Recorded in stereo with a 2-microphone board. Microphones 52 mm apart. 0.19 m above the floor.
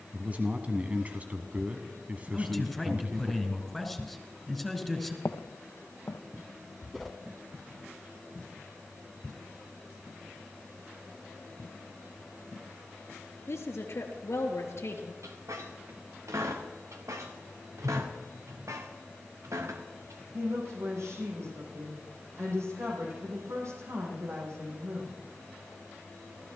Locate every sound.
0.1 s a man speaking: 30° right (ahead or behind), 1.1 m
2.3 s a man speaking: centre (ahead or behind), 2.5 m
5.2 s footsteps: 70° left (ahead or behind), 1.2 m
6.9 s a whoosh: centre (ahead or behind), 0.9 m
13.5 s a woman speaking: 55° left (ahead or behind), 3.5 m
15.2 s a squeak: 80° right, 2.5 m
20.3 s a woman speaking: 70° right (ahead or behind), 8 m